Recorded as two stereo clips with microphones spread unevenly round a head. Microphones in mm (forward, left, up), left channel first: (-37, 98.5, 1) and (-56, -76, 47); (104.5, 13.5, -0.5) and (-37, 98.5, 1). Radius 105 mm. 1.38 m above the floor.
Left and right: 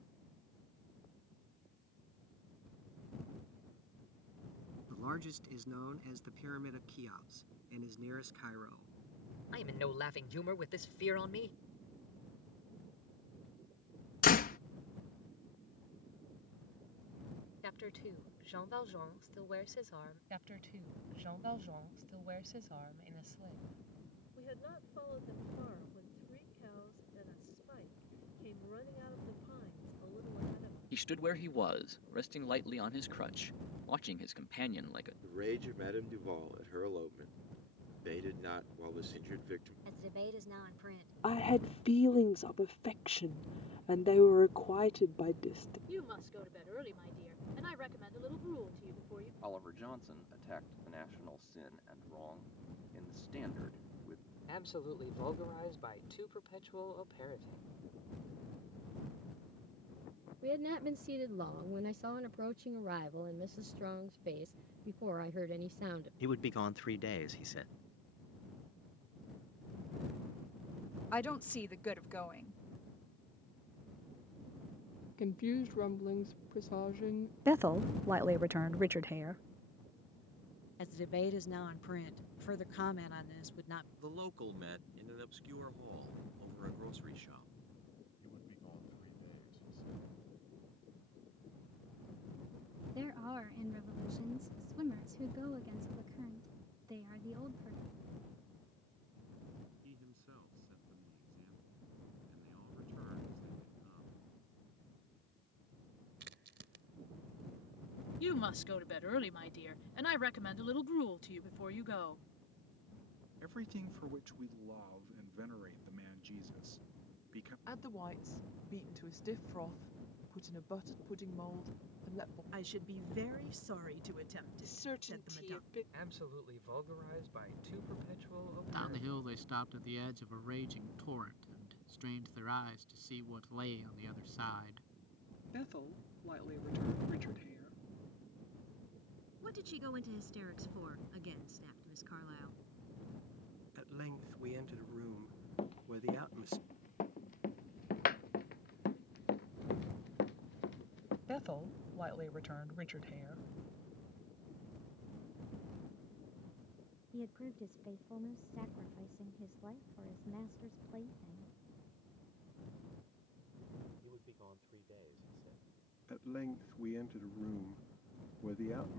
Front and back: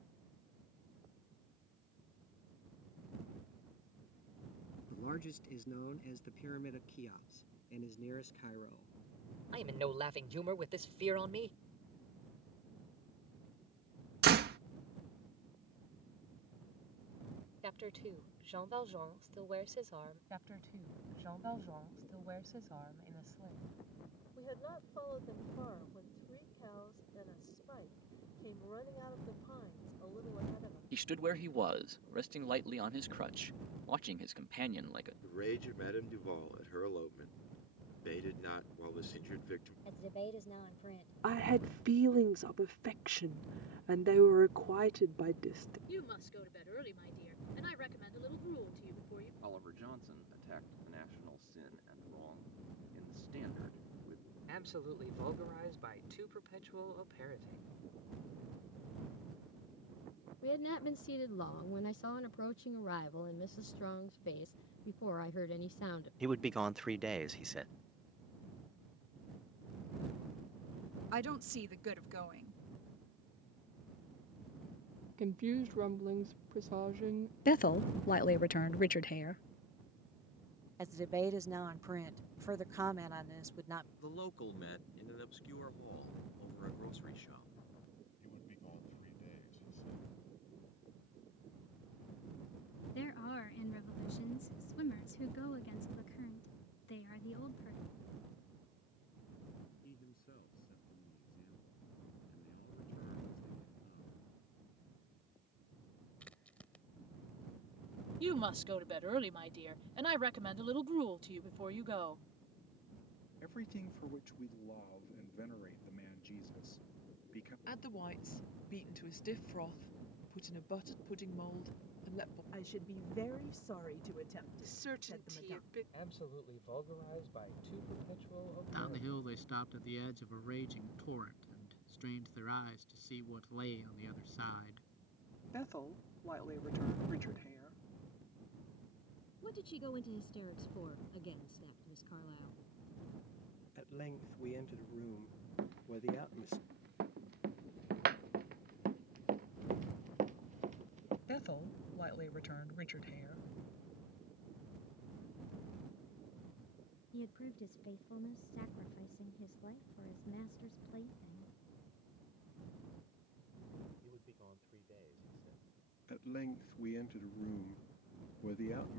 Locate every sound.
4.9 s a man speaking: 85° right; by 8.9 s 95° right
9.5 s a man speaking: 95° left
14.2 s a door slam: 125° left
17.6 s a woman speaking: 95° left
20.3 s a woman speaking: 135° right
24.4 s a woman speaking: 35° left
30.9 s a man speaking: 115° left
35.2 s a man speaking: 55° right
39.9 s a woman speaking: 95° right
41.2 s a woman speaking: 145° left
45.9 s a woman speaking: 15° right
49.4 s a man speaking: 170° left
54.5 s a man speaking: 150° left
60.4 s a woman speaking: 45° right
66.2 s a man speaking: 60° left
71.1 s a woman speaking: 165° left
75.2 s a woman speaking: 110° left
77.5 s a woman speaking: 10° right
80.8 s a woman speaking: 75° left
84.0 s a man speaking: 60° right
88.2 s a man speaking: 15° left
93.0 s a woman speaking: 20° right
99.8 s a man speaking: 85° right
106.2 s a crack: 115° right
108.2 s a woman speaking: 90° left
113.4 s a man speaking: 85° right
117.7 s a woman speaking: 5° left
122.5 s a woman speaking: 110° right
124.6 s a woman speaking: 140° left
125.9 s a man speaking: 95° right
128.7 s a man speaking: 75° right
135.5 s a woman speaking: 40° left
139.4 s a woman speaking: 100° right
143.8 s a man speaking: 90° right
145.6 s running footsteps: 140° left; by 151.2 s 100° left
151.3 s a woman speaking: 10° right
157.1 s a woman speaking: 10° right
164.0 s a man speaking: 150° right
166.1 s a man speaking: straight ahead